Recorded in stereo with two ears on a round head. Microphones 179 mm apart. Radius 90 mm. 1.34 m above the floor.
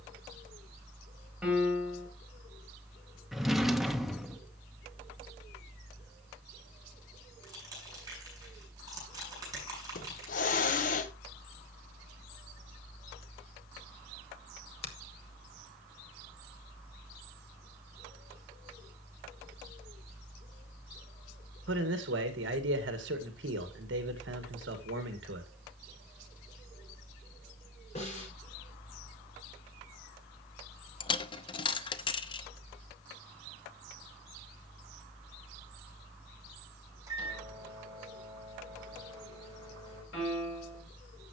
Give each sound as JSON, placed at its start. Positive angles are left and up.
{"t": 1.4, "sound": "a piano", "side_deg": -5, "distance_m": 4.0}
{"t": 3.3, "sound": "a drawer", "side_deg": 0, "distance_m": 0.7}
{"t": 7.4, "sound": "crushing", "side_deg": -20, "distance_m": 7.0}
{"t": 9.9, "sound": "a hiss", "side_deg": 40, "distance_m": 1.0}
{"t": 14.8, "sound": "a finger snap", "side_deg": 35, "distance_m": 1.4}
{"t": 21.7, "sound": "a man speaking", "side_deg": -65, "distance_m": 1.9}
{"t": 27.9, "sound": "a snare drum", "side_deg": 35, "distance_m": 6.5}
{"t": 31.0, "sound": "a dropped coin", "side_deg": 25, "distance_m": 0.7}
{"t": 37.1, "sound": "a microwave", "side_deg": -15, "distance_m": 7.0}
{"t": 40.1, "sound": "a piano", "side_deg": 75, "distance_m": 8.0}